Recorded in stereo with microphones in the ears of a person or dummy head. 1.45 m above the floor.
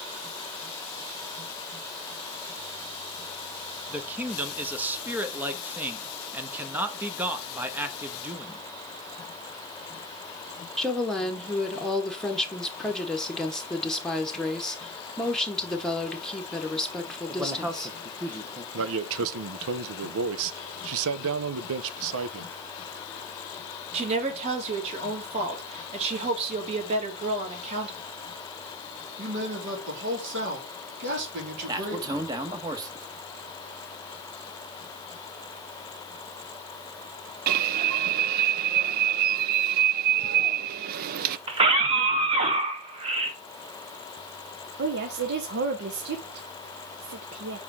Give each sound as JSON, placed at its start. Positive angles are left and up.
{"t": 3.9, "sound": "a man speaking", "side_deg": -10, "distance_m": 0.6}
{"t": 10.8, "sound": "a woman speaking", "side_deg": 5, "distance_m": 1.0}
{"t": 17.3, "sound": "a man speaking", "side_deg": -15, "distance_m": 0.8}
{"t": 18.7, "sound": "a man speaking", "side_deg": -75, "distance_m": 0.7}
{"t": 23.9, "sound": "a woman speaking", "side_deg": -35, "distance_m": 2.0}
{"t": 29.2, "sound": "a man speaking", "side_deg": -65, "distance_m": 3.0}
{"t": 31.7, "sound": "a man speaking", "side_deg": -20, "distance_m": 1.3}
{"t": 37.5, "sound": "an alarm", "side_deg": -50, "distance_m": 0.6}
{"t": 41.5, "sound": "a scream", "side_deg": -35, "distance_m": 1.7}
{"t": 44.8, "sound": "a woman speaking", "side_deg": -60, "distance_m": 0.9}